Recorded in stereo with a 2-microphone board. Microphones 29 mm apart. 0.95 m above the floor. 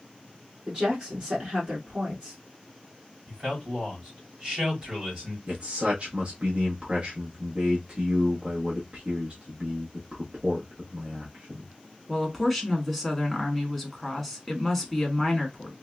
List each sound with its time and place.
0.7 s a woman speaking: 35° right (ahead or behind), 1.8 m
3.3 s a man speaking: 30° right (ahead or behind), 2.5 m
5.5 s a man speaking: 30° right (ahead or behind), 1.0 m
12.1 s a woman speaking: centre (ahead or behind), 1.4 m